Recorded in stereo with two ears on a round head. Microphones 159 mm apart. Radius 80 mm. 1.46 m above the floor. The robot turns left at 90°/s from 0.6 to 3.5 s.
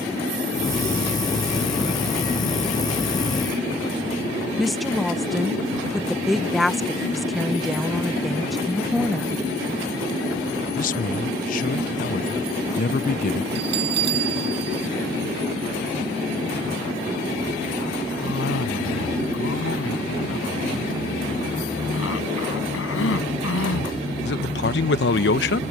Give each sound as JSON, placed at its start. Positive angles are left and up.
{"t": 4.6, "sound": "a woman speaking", "side_deg": 0}
{"t": 10.8, "sound": "a man speaking", "side_deg": 45}
{"t": 13.6, "sound": "a bell", "side_deg": -70}
{"t": 18.2, "sound": "a cough", "side_deg": 85}
{"t": 24.2, "sound": "a man speaking", "side_deg": 60}